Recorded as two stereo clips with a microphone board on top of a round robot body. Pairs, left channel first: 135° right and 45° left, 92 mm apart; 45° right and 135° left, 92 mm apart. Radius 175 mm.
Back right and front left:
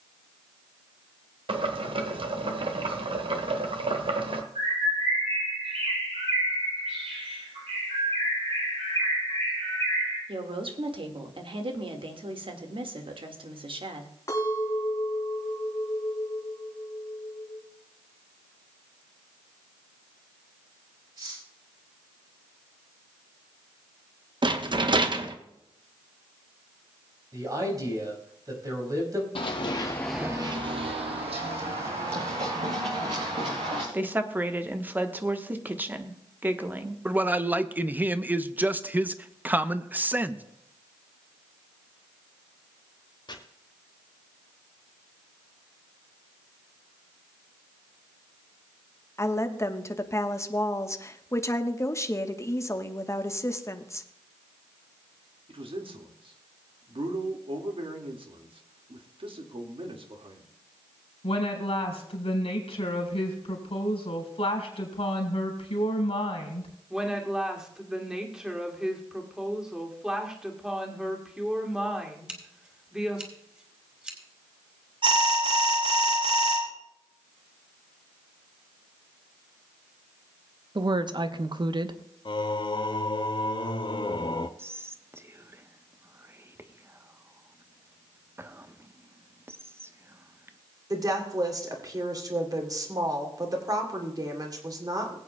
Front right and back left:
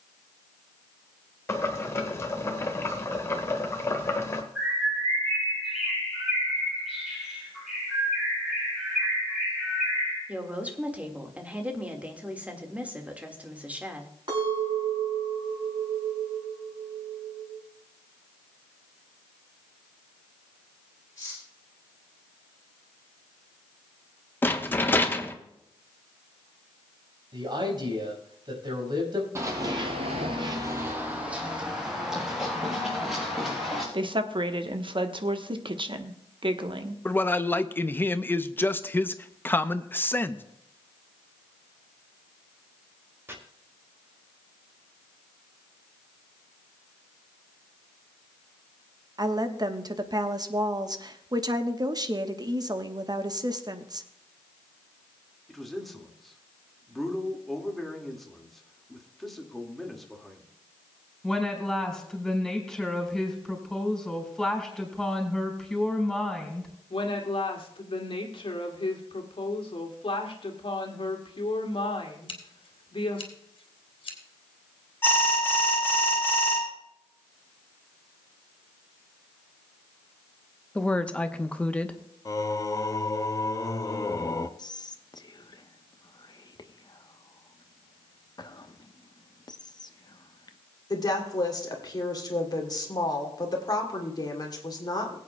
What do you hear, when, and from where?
1.5 s boiling: 15° left, 1.3 m
4.5 s a bird: 50° left, 6.5 m
10.3 s a woman speaking: 60° left, 1.9 m
14.3 s a clink: 170° left, 3.5 m
21.2 s cutlery clinking: 10° left, 8 m
24.4 s a rattle: 20° left, 1.2 m
27.3 s a man speaking: 95° left, 5 m
29.4 s running footsteps: 165° right, 1.2 m; by 33.8 s 45° left, 4.5 m
33.9 s a woman speaking: 115° left, 1.2 m
37.0 s a man speaking: 5° right, 0.9 m
43.3 s chopping: 165° right, 2.5 m
49.2 s a woman speaking: 170° left, 1.3 m
55.5 s a man speaking: 45° left, 2 m
61.2 s a woman speaking: 130° right, 4 m
66.9 s a woman speaking: 35° right, 2.5 m
72.3 s scissors: 35° right, 3 m
75.0 s an alarm: 20° left, 3.5 m
80.8 s a woman speaking: 30° left, 1.1 m
82.2 s singing: 100° right, 0.7 m
84.6 s whispering: 15° right, 1.1 m
90.9 s a woman speaking: 5° right, 2.5 m